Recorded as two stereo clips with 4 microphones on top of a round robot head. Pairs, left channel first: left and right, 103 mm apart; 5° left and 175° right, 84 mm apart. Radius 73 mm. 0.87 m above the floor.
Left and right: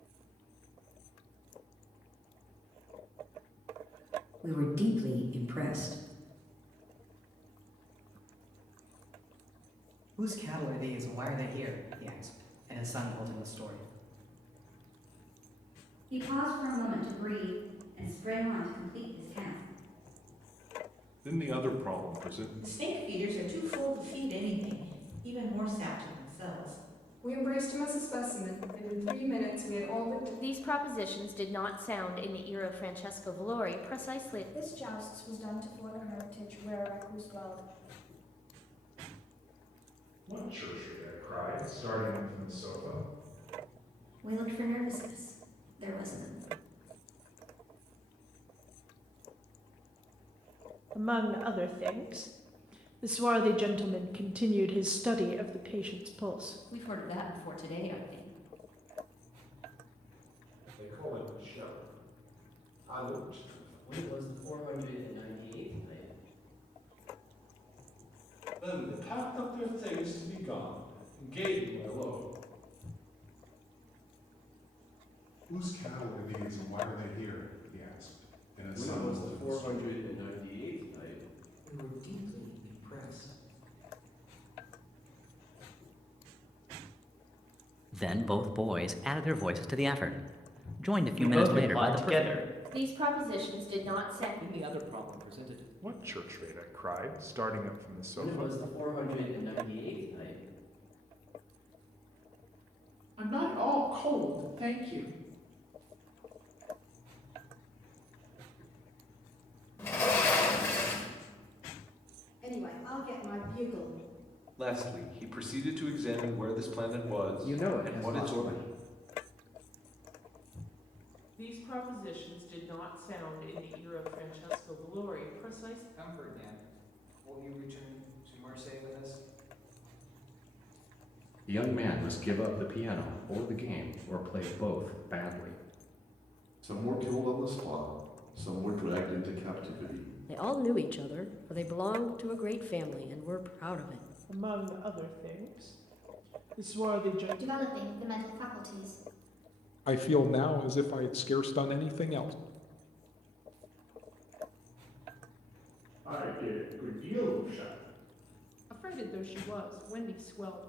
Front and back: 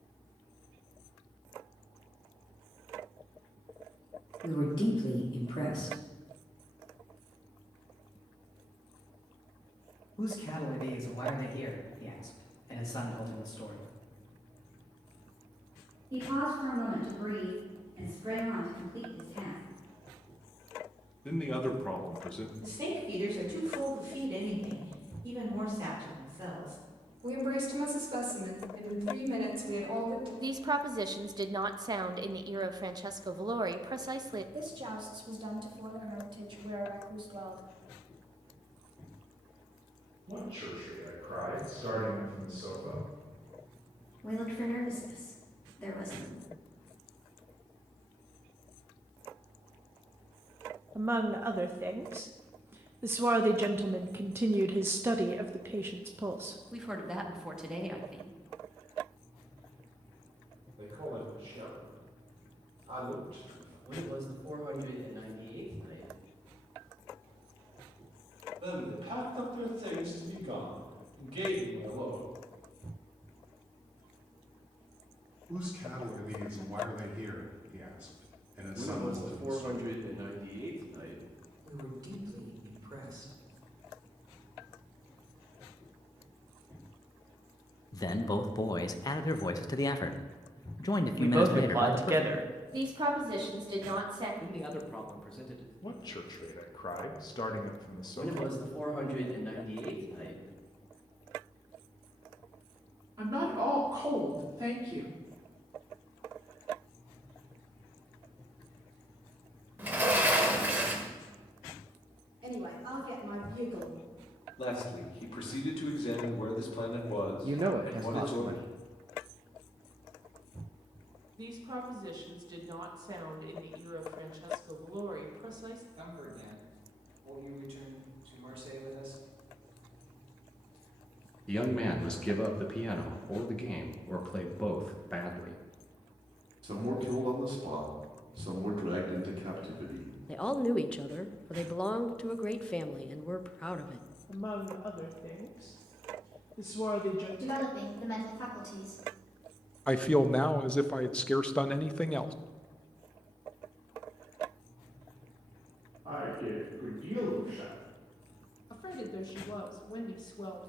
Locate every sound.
4.4 s a woman speaking: 30° right, 2 m
10.2 s a man speaking: 40° right, 1.7 m
16.1 s a woman speaking: 115° right, 4 m
21.2 s a man speaking: 50° right, 0.9 m
22.6 s a woman speaking: 110° right, 4 m
27.2 s a woman speaking: 170° left, 2.5 m
30.4 s a woman speaking: 160° left, 0.6 m
34.5 s a woman speaking: 165° left, 1.5 m
40.3 s a man speaking: 130° right, 4 m
44.2 s a woman speaking: 65° right, 2.5 m
51.0 s a woman speaking: 160° right, 0.5 m
56.7 s a woman speaking: 105° left, 1.6 m
60.8 s a man speaking: 125° right, 4 m
63.9 s a man speaking: 140° left, 3.5 m
68.6 s a man speaking: 175° left, 4 m
75.5 s a man speaking: 120° left, 1.8 m
78.8 s a man speaking: 135° left, 2.5 m
81.7 s a woman speaking: 145° left, 2.5 m
87.9 s a man speaking: 5° right, 0.6 m
91.2 s a man speaking: 175° right, 0.9 m
92.7 s a woman speaking: 130° right, 1.4 m
94.4 s a man speaking: 75° right, 0.9 m
95.8 s a man speaking: 30° right, 0.8 m
98.2 s a man speaking: 75° left, 1.8 m
103.2 s a woman speaking: 120° right, 2.5 m
109.8 s a sliding door: 140° left, 0.6 m
112.4 s a woman speaking: 170° left, 3.5 m
114.6 s a man speaking: 10° right, 1.6 m
117.4 s a man speaking: 160° left, 0.5 m
121.4 s a woman speaking: 160° left, 1.4 m
126.0 s a man speaking: 165° right, 2 m
131.5 s a man speaking: 65° left, 0.9 m
136.6 s a man speaking: 135° right, 1.7 m
140.3 s a woman speaking: 55° left, 0.5 m
144.3 s a woman speaking: 55° right, 0.6 m
147.4 s a woman speaking: 55° right, 2.5 m
149.9 s a man speaking: 85° left, 0.6 m
156.1 s a man speaking: 125° right, 3 m
158.7 s a woman speaking: 15° left, 1.4 m